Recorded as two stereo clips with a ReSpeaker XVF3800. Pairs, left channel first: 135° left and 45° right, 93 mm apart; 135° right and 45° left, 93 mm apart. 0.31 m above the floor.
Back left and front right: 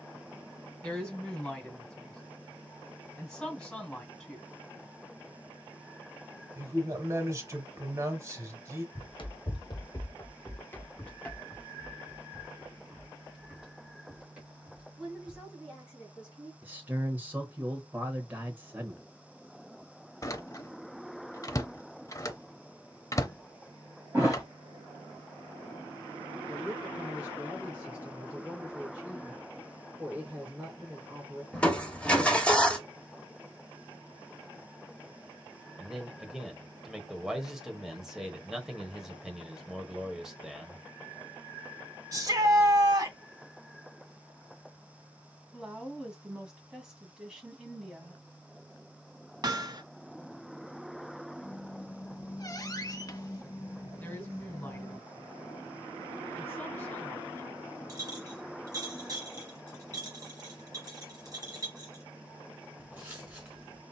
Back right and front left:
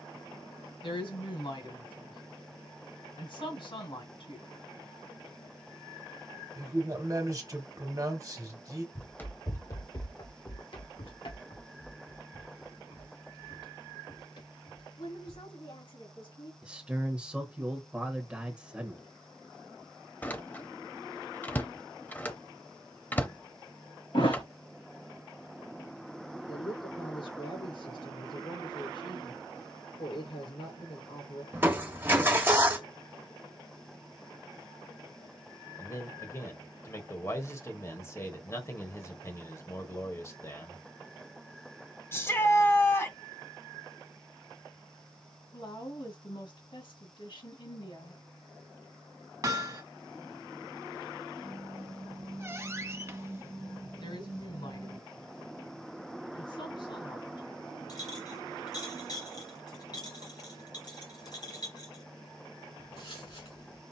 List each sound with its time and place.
0.8 s a woman speaking: 145° right, 3 m
6.6 s a man speaking: straight ahead, 1.7 m
8.9 s running footsteps: 150° left, 1.0 m; by 15.4 s 120° right, 3.5 m
15.0 s a woman speaking: 125° right, 3 m
16.6 s a man speaking: 15° right, 1.1 m
20.2 s a door slam: 165° left, 0.7 m
24.1 s a thud: 110° right, 4.5 m
26.5 s a woman speaking: 120° right, 3.5 m
31.5 s crushing: 75° left, 1.6 m
35.8 s a man speaking: 125° right, 1.2 m
42.1 s a shout: 80° right, 1.8 m
45.5 s a woman speaking: 130° right, 2 m
49.4 s hammering: 5° right, 0.9 m
51.4 s a squeak: 100° left, 0.7 m
54.0 s a woman speaking: 150° right, 2.5 m
57.9 s a clink: 95° right, 2.5 m
62.8 s footsteps: 120° right, 2.5 m; by 63.8 s 115° right, 2 m